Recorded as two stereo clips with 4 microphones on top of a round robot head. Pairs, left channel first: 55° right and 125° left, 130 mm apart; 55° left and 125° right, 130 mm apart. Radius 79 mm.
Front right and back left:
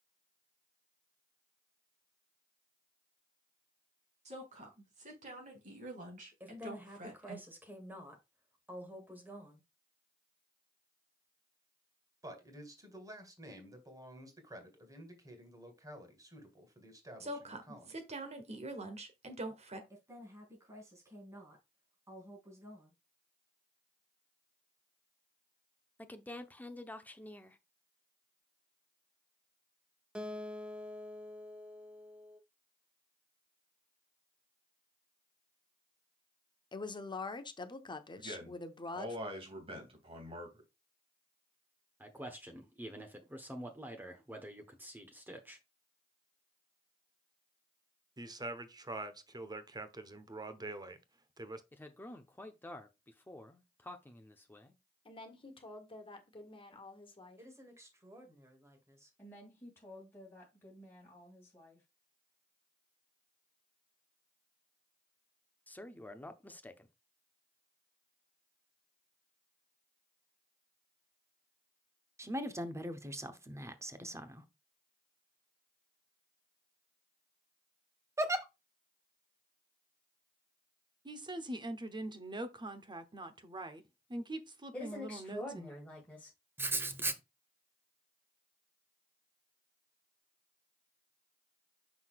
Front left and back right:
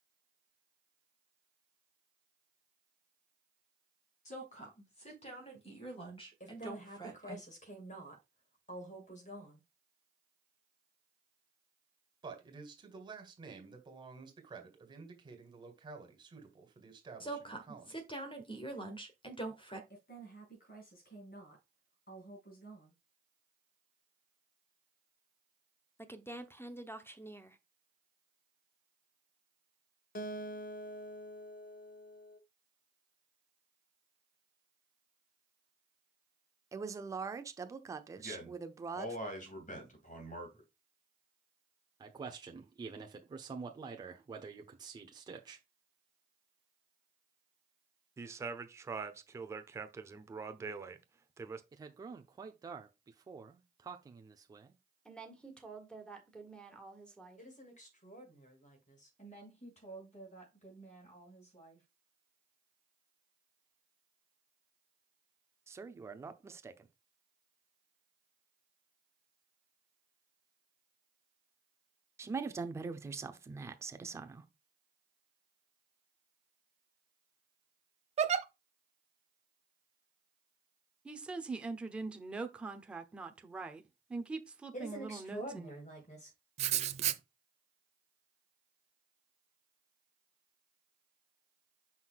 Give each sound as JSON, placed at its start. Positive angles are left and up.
{"t": 4.2, "sound": "a woman speaking", "azimuth_deg": 85, "distance_m": 4.5}
{"t": 6.4, "sound": "a woman speaking", "azimuth_deg": 50, "distance_m": 2.5}
{"t": 12.2, "sound": "a man speaking", "azimuth_deg": -175, "distance_m": 2.0}
{"t": 17.2, "sound": "a woman speaking", "azimuth_deg": 100, "distance_m": 1.4}
{"t": 19.9, "sound": "a woman speaking", "azimuth_deg": 55, "distance_m": 3.5}
{"t": 26.0, "sound": "a woman speaking", "azimuth_deg": 5, "distance_m": 0.8}
{"t": 30.1, "sound": "a guitar", "azimuth_deg": 40, "distance_m": 0.7}
{"t": 36.7, "sound": "a woman speaking", "azimuth_deg": -75, "distance_m": 0.9}
{"t": 38.2, "sound": "a man speaking", "azimuth_deg": 75, "distance_m": 3.0}
{"t": 42.0, "sound": "a man speaking", "azimuth_deg": -165, "distance_m": 1.0}
{"t": 48.2, "sound": "a man speaking", "azimuth_deg": 175, "distance_m": 1.0}
{"t": 51.7, "sound": "a man speaking", "azimuth_deg": -115, "distance_m": 0.8}
{"t": 55.0, "sound": "a woman speaking", "azimuth_deg": -25, "distance_m": 1.8}
{"t": 57.4, "sound": "a woman speaking", "azimuth_deg": 60, "distance_m": 2.5}
{"t": 59.2, "sound": "a woman speaking", "azimuth_deg": 20, "distance_m": 2.5}
{"t": 65.7, "sound": "a man speaking", "azimuth_deg": -110, "distance_m": 0.8}
{"t": 72.2, "sound": "a man speaking", "azimuth_deg": 180, "distance_m": 1.0}
{"t": 78.2, "sound": "a giggle", "azimuth_deg": -165, "distance_m": 0.8}
{"t": 81.0, "sound": "a woman speaking", "azimuth_deg": 160, "distance_m": 1.0}
{"t": 84.7, "sound": "a woman speaking", "azimuth_deg": 25, "distance_m": 2.0}
{"t": 86.6, "sound": "writing", "azimuth_deg": -160, "distance_m": 0.7}